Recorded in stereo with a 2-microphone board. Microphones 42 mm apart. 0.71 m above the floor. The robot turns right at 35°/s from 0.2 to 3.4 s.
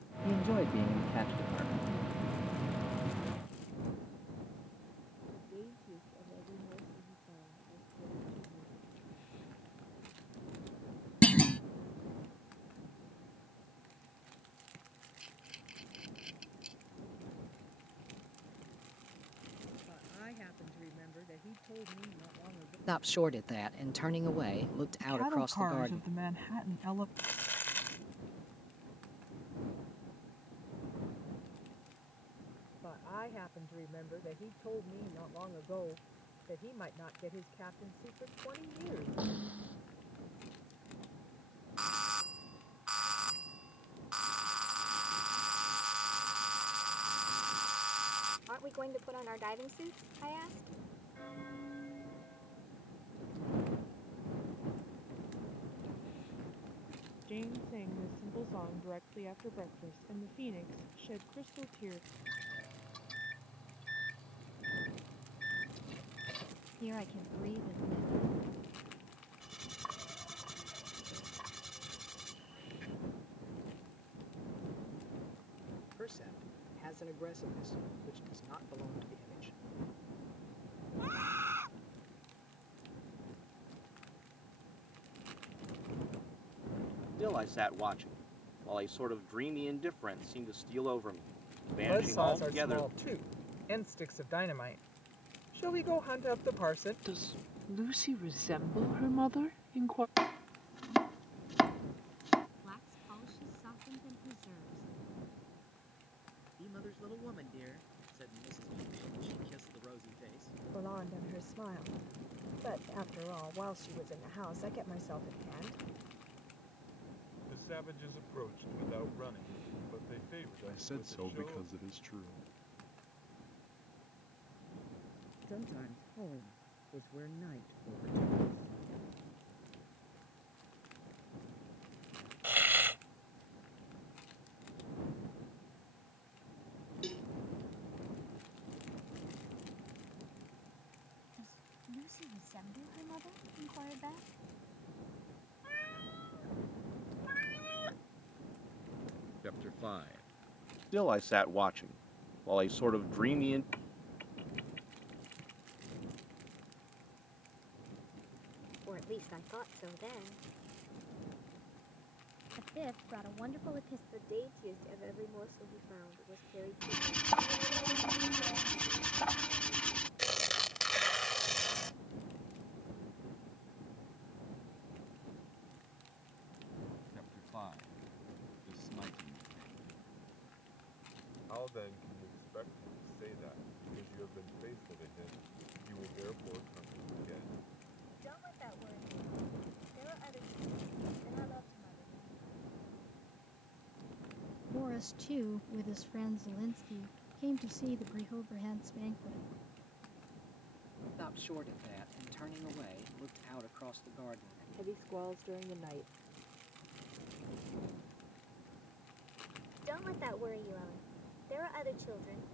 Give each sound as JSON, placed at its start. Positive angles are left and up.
{"t": 0.2, "sound": "a man speaking", "azimuth_deg": 75}
{"t": 5.3, "sound": "a woman speaking", "side_deg": -15}
{"t": 11.2, "sound": "a clunk", "side_deg": 30}
{"t": 15.2, "sound": "breathing", "side_deg": -15}
{"t": 19.9, "sound": "a woman speaking", "side_deg": 15}
{"t": 22.9, "sound": "a man speaking", "side_deg": 0}
{"t": 25.0, "sound": "a woman speaking", "side_deg": -60}
{"t": 27.2, "sound": "crumpling", "side_deg": 60}
{"t": 32.8, "sound": "a woman speaking", "side_deg": 65}
{"t": 39.2, "sound": "a snare drum", "side_deg": -35}
{"t": 41.8, "sound": "a doorbell", "side_deg": -15}
{"t": 48.5, "sound": "a woman speaking", "side_deg": -60}
{"t": 51.1, "sound": "a bell", "side_deg": 45}
{"t": 57.3, "sound": "a woman speaking", "side_deg": 30}
{"t": 62.1, "sound": "a microwave", "side_deg": 25}
{"t": 66.8, "sound": "a woman speaking", "side_deg": 30}
{"t": 69.4, "sound": "cutlery clinking", "side_deg": -10}
{"t": 75.8, "sound": "a man speaking", "side_deg": 20}
{"t": 81.0, "sound": "a scream", "side_deg": -80}
{"t": 87.2, "sound": "a man speaking", "side_deg": -25}
{"t": 91.9, "sound": "a woman speaking", "side_deg": 75}
{"t": 97.0, "sound": "a woman speaking", "side_deg": -35}
{"t": 100.2, "sound": "chopping", "side_deg": -5}
{"t": 102.6, "sound": "a woman speaking", "side_deg": -5}
{"t": 106.6, "sound": "a man speaking", "side_deg": -10}
{"t": 110.7, "sound": "a woman speaking", "side_deg": 5}
{"t": 117.5, "sound": "a man speaking", "side_deg": 55}
{"t": 120.7, "sound": "a man speaking", "side_deg": -15}
{"t": 125.5, "sound": "a woman speaking", "side_deg": 85}
{"t": 132.4, "sound": "a hiss", "side_deg": -60}
{"t": 137.0, "sound": "a cowbell", "side_deg": 25}
{"t": 141.4, "sound": "a woman speaking", "side_deg": -80}
{"t": 145.6, "sound": "a cat meowing", "side_deg": 50}
{"t": 149.4, "sound": "a man speaking", "side_deg": -20}
{"t": 150.9, "sound": "a man speaking", "side_deg": 30}
{"t": 153.7, "sound": "a crack", "side_deg": 65}
{"t": 158.9, "sound": "a woman speaking", "side_deg": 35}
{"t": 162.6, "sound": "a woman speaking", "side_deg": -25}
{"t": 164.1, "sound": "a woman speaking", "side_deg": -60}
{"t": 166.8, "sound": "cutlery clinking", "side_deg": 30}
{"t": 170.2, "sound": "tearing paper", "side_deg": 10}
{"t": 177.2, "sound": "a man speaking", "side_deg": 10}
{"t": 181.5, "sound": "a man speaking", "side_deg": 75}
{"t": 188.2, "sound": "a woman speaking", "side_deg": 75}
{"t": 194.7, "sound": "a woman speaking", "side_deg": -10}
{"t": 201.2, "sound": "a man speaking", "side_deg": 45}
{"t": 204.8, "sound": "a woman speaking", "side_deg": -75}
{"t": 209.8, "sound": "a woman speaking", "side_deg": -70}